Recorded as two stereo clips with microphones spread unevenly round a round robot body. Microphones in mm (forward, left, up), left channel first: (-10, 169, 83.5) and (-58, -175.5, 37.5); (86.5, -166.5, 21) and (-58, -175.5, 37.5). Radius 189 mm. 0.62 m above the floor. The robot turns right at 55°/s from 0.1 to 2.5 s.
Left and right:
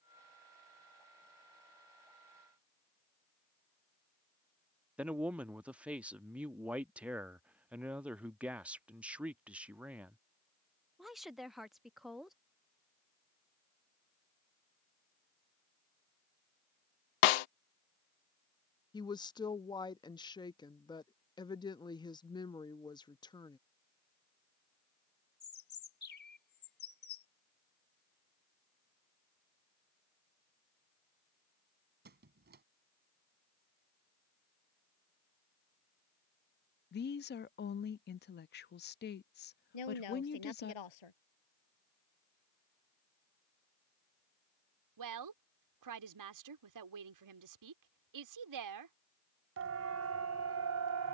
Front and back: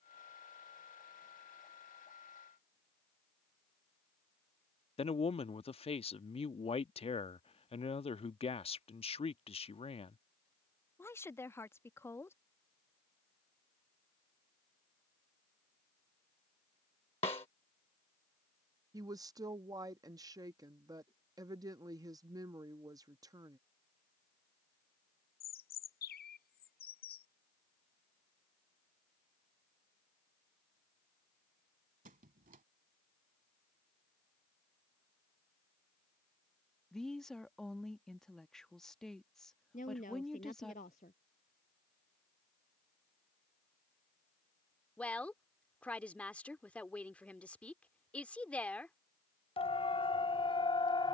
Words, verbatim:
Then a woman with a face of mute white terror, and another who gasped and shrieked as she ran. Why should their hearts be cold? He was still white and shaken, but evidently his memory was returning. These are only intellectual states. No, but no, when you say nothing at all, sir. Well, cried his master, without waiting for him to speak, is he there?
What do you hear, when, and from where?
5.0 s a man speaking: 20° right
11.0 s a woman speaking: 25° right
17.2 s a snare drum: 75° left
18.9 s a woman speaking: 160° left
25.4 s a bird: 15° left
32.0 s a squeak: 165° right
36.9 s a woman speaking: 65° left
39.7 s a woman speaking: 70° left
45.0 s a woman speaking: 75° right
49.6 s a siren: 45° right; by 51.1 s 55° right